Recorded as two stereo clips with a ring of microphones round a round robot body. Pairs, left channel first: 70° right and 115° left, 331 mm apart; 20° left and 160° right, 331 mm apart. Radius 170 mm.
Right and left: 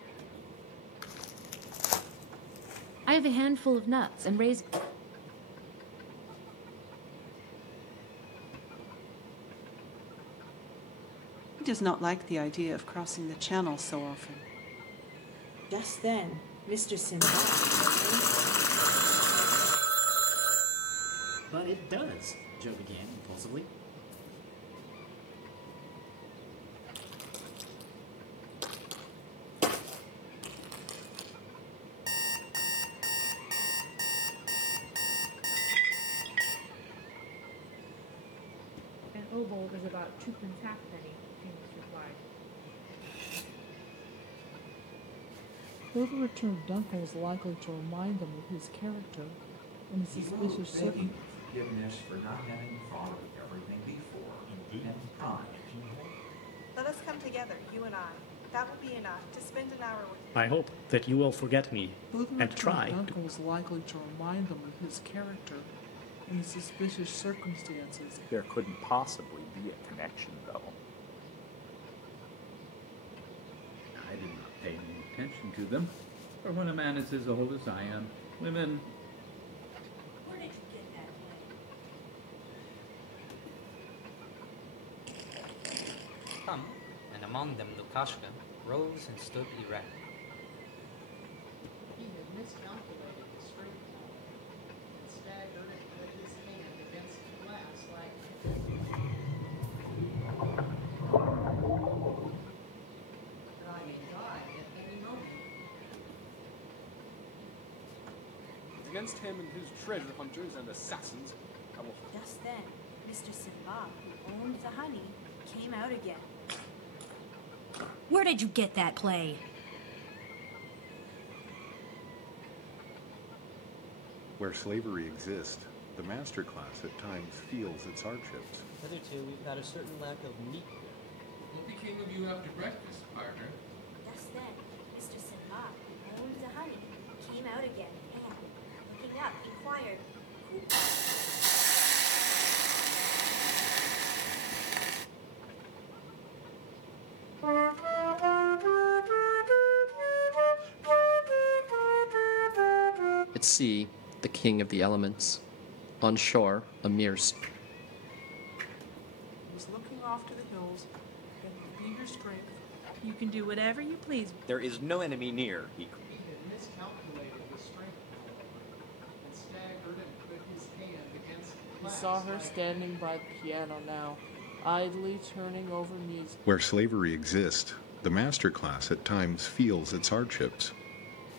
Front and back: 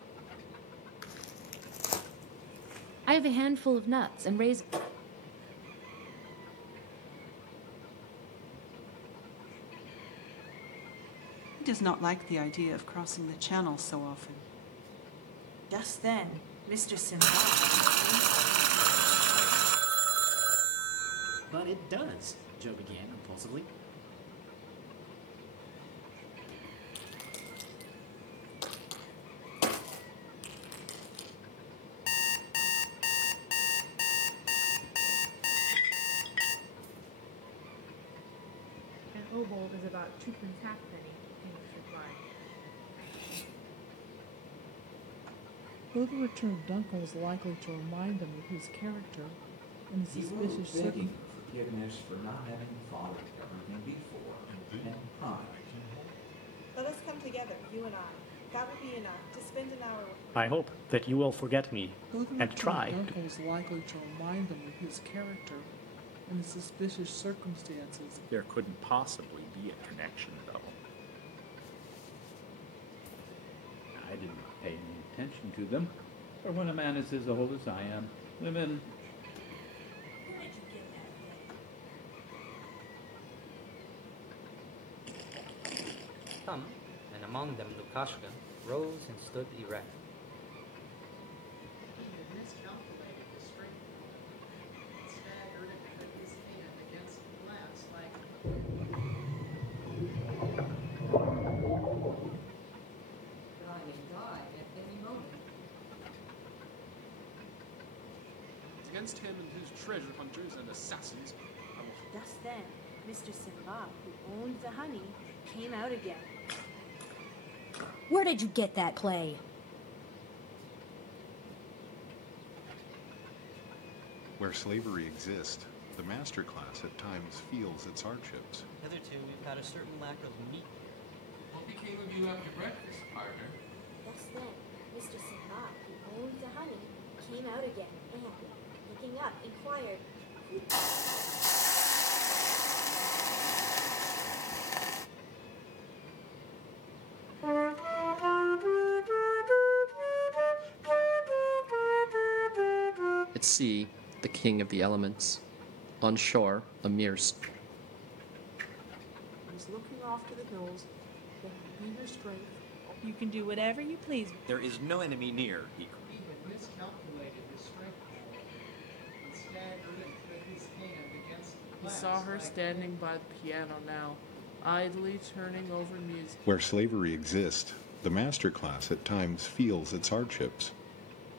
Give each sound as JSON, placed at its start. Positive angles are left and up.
{"t": 1.0, "sound": "footsteps", "azimuth_deg": -25, "distance_m": 1.5}
{"t": 3.1, "sound": "a woman speaking", "azimuth_deg": 155, "distance_m": 0.7}
{"t": 4.7, "sound": "a thud", "azimuth_deg": 110, "distance_m": 9.0}
{"t": 11.6, "sound": "a woman speaking", "azimuth_deg": 25, "distance_m": 1.1}
{"t": 15.7, "sound": "a woman speaking", "azimuth_deg": -175, "distance_m": 1.6}
{"t": 17.2, "sound": "boiling", "azimuth_deg": -150, "distance_m": 1.5}
{"t": 18.8, "sound": "a phone ringing", "azimuth_deg": 160, "distance_m": 2.5}
{"t": 21.5, "sound": "a man speaking", "azimuth_deg": 160, "distance_m": 1.6}
{"t": 26.9, "sound": "a crack", "azimuth_deg": 45, "distance_m": 8.0}
{"t": 30.4, "sound": "a crack", "azimuth_deg": 80, "distance_m": 7.0}
{"t": 32.1, "sound": "an alarm clock", "azimuth_deg": 35, "distance_m": 1.7}
{"t": 35.6, "sound": "a clink", "azimuth_deg": 75, "distance_m": 1.1}
{"t": 39.1, "sound": "a woman speaking", "azimuth_deg": 160, "distance_m": 1.1}
{"t": 43.0, "sound": "cutlery clinking", "azimuth_deg": 100, "distance_m": 3.0}
{"t": 45.9, "sound": "a woman speaking", "azimuth_deg": 165, "distance_m": 0.6}
{"t": 50.1, "sound": "a man speaking", "azimuth_deg": 95, "distance_m": 9.0}
{"t": 54.5, "sound": "a man speaking", "azimuth_deg": 45, "distance_m": 4.0}
{"t": 56.8, "sound": "a woman speaking", "azimuth_deg": -50, "distance_m": 2.5}
{"t": 60.4, "sound": "a man speaking", "azimuth_deg": -60, "distance_m": 0.8}
{"t": 62.1, "sound": "a woman speaking", "azimuth_deg": -105, "distance_m": 1.5}
{"t": 68.3, "sound": "a man speaking", "azimuth_deg": -140, "distance_m": 0.7}
{"t": 74.0, "sound": "a man speaking", "azimuth_deg": 80, "distance_m": 1.2}
{"t": 80.2, "sound": "a woman speaking", "azimuth_deg": 95, "distance_m": 7.5}
{"t": 85.1, "sound": "crushing", "azimuth_deg": 110, "distance_m": 4.5}
{"t": 86.5, "sound": "a man speaking", "azimuth_deg": -75, "distance_m": 2.0}
{"t": 92.0, "sound": "a woman speaking", "azimuth_deg": 35, "distance_m": 7.5}
{"t": 98.4, "sound": "a splash", "azimuth_deg": -40, "distance_m": 3.0}
{"t": 103.6, "sound": "a woman speaking", "azimuth_deg": 100, "distance_m": 9.5}
{"t": 108.8, "sound": "a man speaking", "azimuth_deg": -150, "distance_m": 1.4}
{"t": 112.1, "sound": "a woman speaking", "azimuth_deg": -70, "distance_m": 2.0}
{"t": 116.5, "sound": "chopping", "azimuth_deg": 75, "distance_m": 8.0}
{"t": 118.1, "sound": "a woman speaking", "azimuth_deg": 95, "distance_m": 0.7}
{"t": 124.4, "sound": "a man speaking", "azimuth_deg": 30, "distance_m": 0.8}
{"t": 128.8, "sound": "a man speaking", "azimuth_deg": -145, "distance_m": 2.0}
{"t": 131.5, "sound": "a man speaking", "azimuth_deg": 55, "distance_m": 6.5}
{"t": 134.1, "sound": "a woman speaking", "azimuth_deg": 125, "distance_m": 3.0}
{"t": 140.7, "sound": "a hiss", "azimuth_deg": 95, "distance_m": 0.7}
{"t": 147.4, "sound": "a flute", "azimuth_deg": 110, "distance_m": 0.9}
{"t": 153.3, "sound": "a man speaking", "azimuth_deg": -115, "distance_m": 0.7}
{"t": 157.4, "sound": "a whoosh", "azimuth_deg": 145, "distance_m": 3.5}
{"t": 159.5, "sound": "a woman speaking", "azimuth_deg": -80, "distance_m": 2.5}
{"t": 163.0, "sound": "a woman speaking", "azimuth_deg": 145, "distance_m": 0.7}
{"t": 164.5, "sound": "a man speaking", "azimuth_deg": -160, "distance_m": 1.0}
{"t": 166.1, "sound": "a woman speaking", "azimuth_deg": 85, "distance_m": 8.0}
{"t": 171.8, "sound": "a woman speaking", "azimuth_deg": 50, "distance_m": 0.9}
{"t": 176.5, "sound": "a man speaking", "azimuth_deg": -35, "distance_m": 0.6}